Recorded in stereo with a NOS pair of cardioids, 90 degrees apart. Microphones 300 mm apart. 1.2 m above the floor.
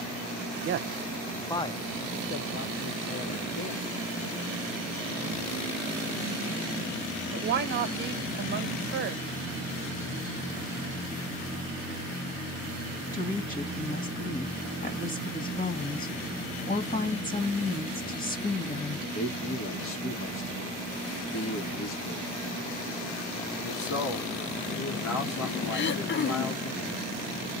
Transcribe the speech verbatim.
Yes. Five. Six. Why not be a month first? To reach it, he must leave, at risk of his bones, or find some means to swing them into Dave Wheeler's sweetest. He would his foot. So, he would bounce something like fifty miles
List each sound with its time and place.
0.6 s a man speaking: 45° right, 0.5 m; by 3.9 s 60° left, 1.5 m
7.3 s a woman speaking: 35° right, 1.3 m
13.1 s a woman speaking: 25° left, 2 m
19.1 s a man speaking: 45° left, 1.4 m
23.6 s a man speaking: 65° left, 1.4 m
25.7 s throat clearing: 40° left, 0.5 m